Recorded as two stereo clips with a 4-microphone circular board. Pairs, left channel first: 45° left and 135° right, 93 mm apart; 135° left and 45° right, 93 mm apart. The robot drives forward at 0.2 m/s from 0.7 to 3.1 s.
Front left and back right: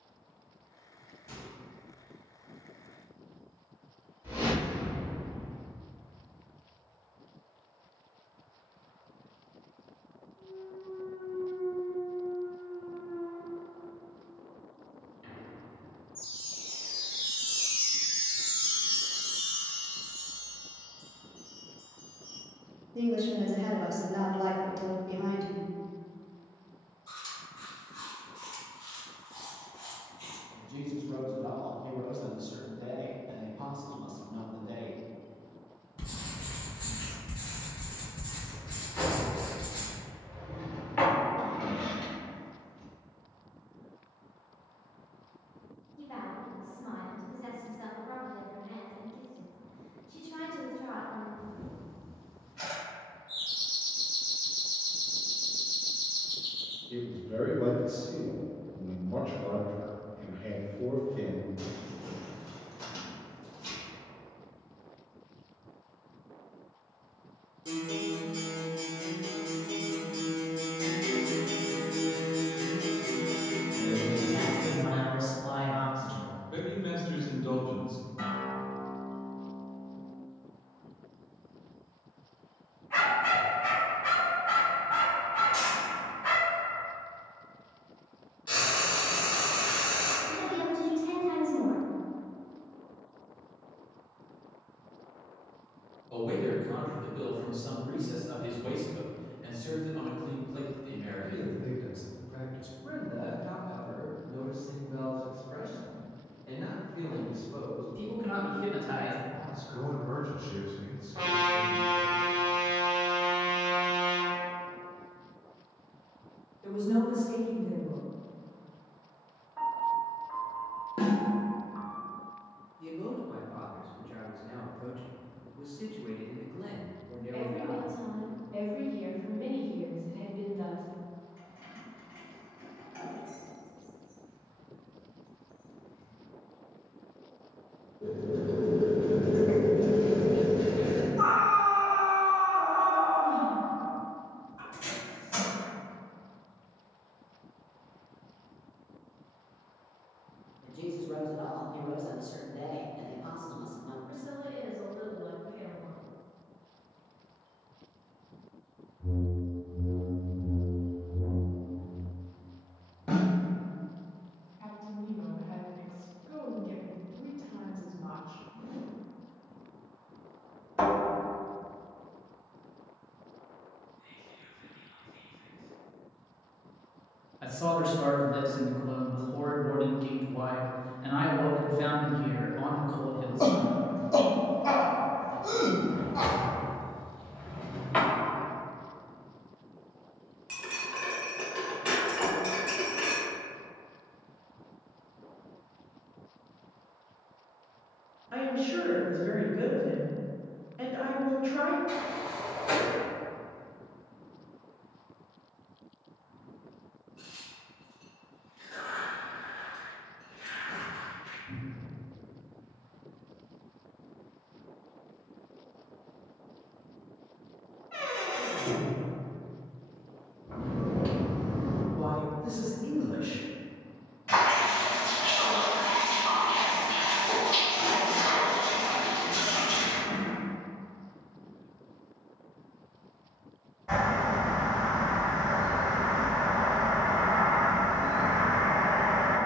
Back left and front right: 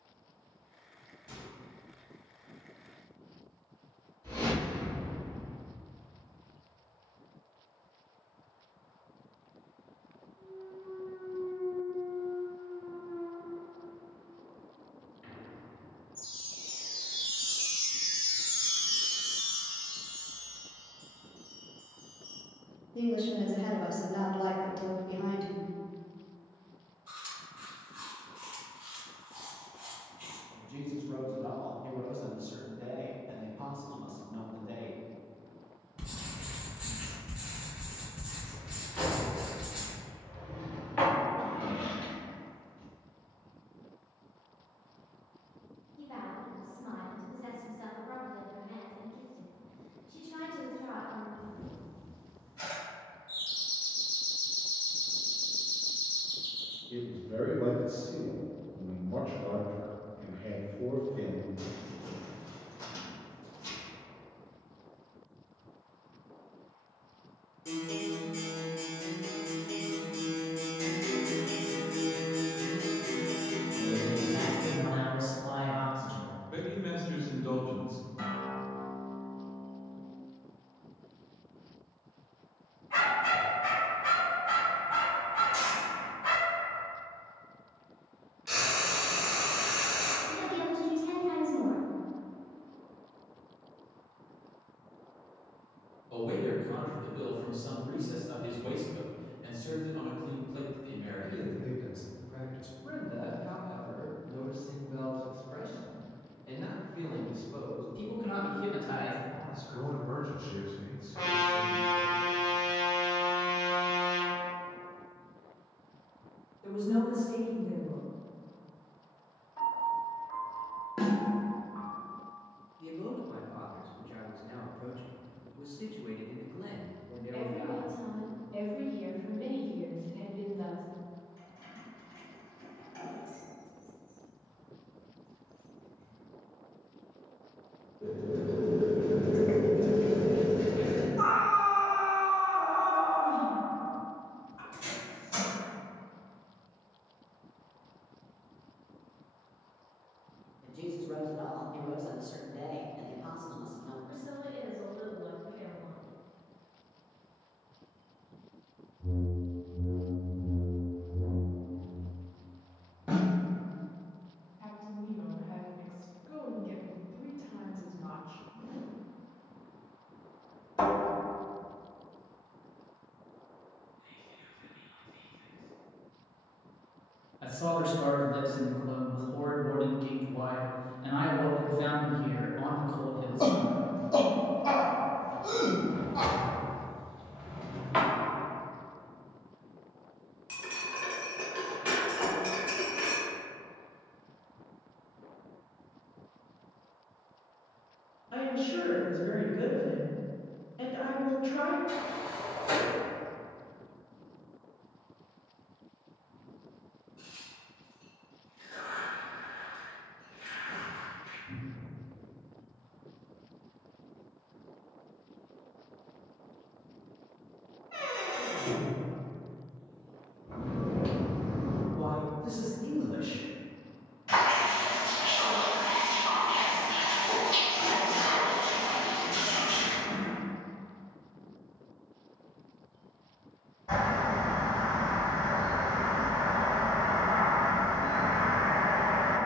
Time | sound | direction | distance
1.3 | a microwave | 100° left | 1.5 m
4.2 | a whoosh | 170° left | 1.5 m
10.4 | a clunk | 60° left | 0.8 m
16.1 | a chime | 65° left | 0.6 m
22.9 | a woman speaking | 175° left | 0.5 m
27.1 | chewing | 20° left | 0.9 m
30.6 | a woman speaking | 105° right | 0.5 m
36.0 | writing | 35° left | 0.7 m
39.0 | a drawer | 90° left | 0.7 m
41.4 | a drawer | 120° left | 0.7 m
46.0 | a woman speaking | 100° left | 0.7 m
51.4 | a camera shutter | 125° left | 1.7 m
53.3 | a doorbell | 150° left | 1.6 m
56.9 | a man speaking | 135° left | 1.3 m
61.6 | crumpling | 90° left | 1.1 m
67.7 | a guitar | 165° right | 0.6 m
73.8 | a man speaking | 120° left | 1.4 m
76.4 | a man speaking | 70° left | 0.6 m
78.2 | a guitar | 95° left | 1.5 m
82.9 | a dog barking | 100° left | 1.5 m
85.5 | a dropped coin | 115° left | 1.7 m
88.5 | frying | 40° left | 0.7 m
90.3 | a woman speaking | 170° left | 1.1 m
96.1 | a man speaking | 115° left | 1.5 m
101.2 | a man speaking | 55° left | 0.5 m
102.8 | a woman speaking | 100° left | 1.4 m
107.9 | a man speaking | 160° left | 0.7 m
109.2 | a man speaking | 170° left | 1.3 m
111.2 | a trumpet | 175° right | 0.6 m
116.6 | a woman speaking | 115° left | 1.3 m
119.6 | a piano | 155° left | 1.4 m
121.0 | a snare drum | 50° left | 0.5 m
122.8 | a man speaking | 135° left | 1.1 m
127.3 | a woman speaking | 160° left | 1.4 m
131.4 | keys jangling | 160° left | 1.8 m
138.0 | boiling | 65° left | 0.8 m
141.2 | a scream | 175° right | 0.6 m
144.7 | tape being pulled | 115° left | 1.6 m
150.6 | a woman speaking | 55° left | 0.6 m
154.1 | a woman speaking | 160° left | 1.7 m
159.0 | a whoosh | 45° right | 0.5 m
163.1 | a snare drum | 5° right | 1.4 m
164.6 | a woman speaking | 95° left | 1.2 m
166.3 | a woman speaking | 165° right | 0.7 m
168.5 | a whoosh | 120° right | 0.5 m
170.8 | a thud | 160° left | 1.5 m
174.0 | whispering | 100° left | 1.0 m
177.4 | a man speaking | 125° left | 0.5 m
183.4 | a shout | 95° left | 0.6 m
185.9 | a drawer | 10° left | 0.6 m
190.5 | cutlery clinking | 80° right | 0.7 m
192.2 | a thud | 85° left | 1.1 m
198.3 | a woman speaking | 155° left | 0.7 m
201.9 | a sliding door | 145° left | 1.5 m
207.2 | a crack | 140° left | 1.1 m
211.5 | a cupboard door | 105° left | 1.9 m
217.9 | a squeak | 120° left | 0.8 m
220.5 | snoring | 75° left | 1.4 m
221.9 | a man speaking | 150° left | 1.2 m
224.3 | dripping | 105° left | 1.8 m
230.1 | a snare drum | 155° left | 1.6 m
233.9 | a bird | 145° left | 1.8 m